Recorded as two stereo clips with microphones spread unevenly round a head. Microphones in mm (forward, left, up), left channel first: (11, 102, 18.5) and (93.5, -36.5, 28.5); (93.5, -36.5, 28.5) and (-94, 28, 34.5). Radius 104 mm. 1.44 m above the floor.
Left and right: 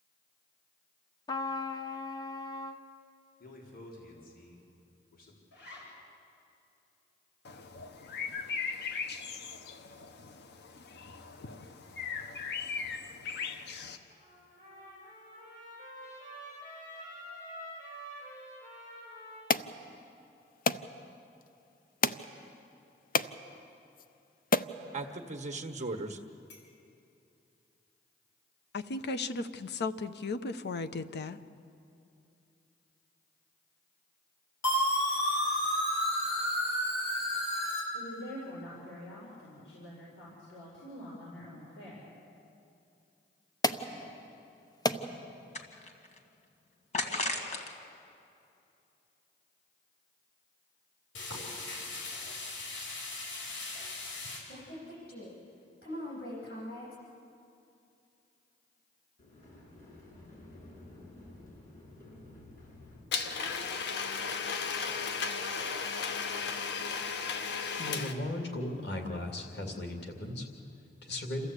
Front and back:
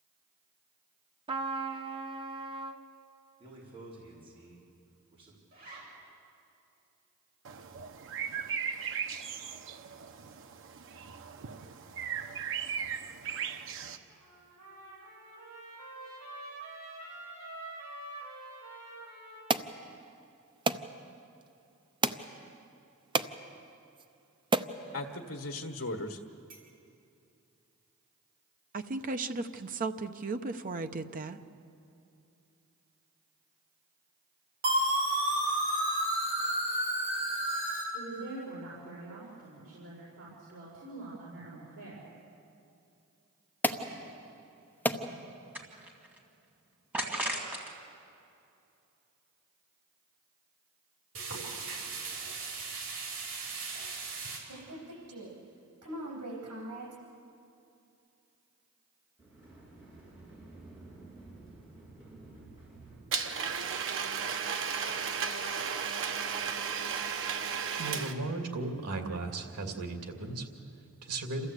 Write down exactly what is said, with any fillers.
The only foes he had seen were some. At the physician's orders. I think I should have consulted you before I did that. It was therefore not very often she let her thoughts dwell too long on her own affair. Victory, victory. Come on, brave comrades. The large golden eyeglass has Lady Tippins, to serrated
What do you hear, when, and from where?
1.3 s a trumpet: 160° left, 0.7 m
3.4 s a man speaking: 95° left, 4 m
5.5 s a zipper: 115° left, 6.5 m
7.5 s a bird: 140° left, 1.1 m
14.1 s a trumpet: 170° left, 8.5 m
19.5 s an alarm: 95° left, 0.5 m
24.9 s a man speaking: 15° right, 1.3 m
26.5 s a clink: 115° left, 5 m
28.7 s a woman speaking: 110° left, 0.9 m
34.6 s a siren: 115° left, 7.5 m; by 37.8 s 95° left, 6 m
37.9 s a woman speaking: 135° left, 5 m
43.6 s an alarm: 60° left, 1.0 m
45.5 s crushing: 80° left, 2.5 m
51.1 s frying: 135° left, 5 m
54.5 s a woman speaking: 170° left, 10 m
59.2 s a sliding door: 80° left, 8.5 m
63.1 s a blender: 135° left, 1.2 m
67.7 s a man speaking: 160° left, 2.5 m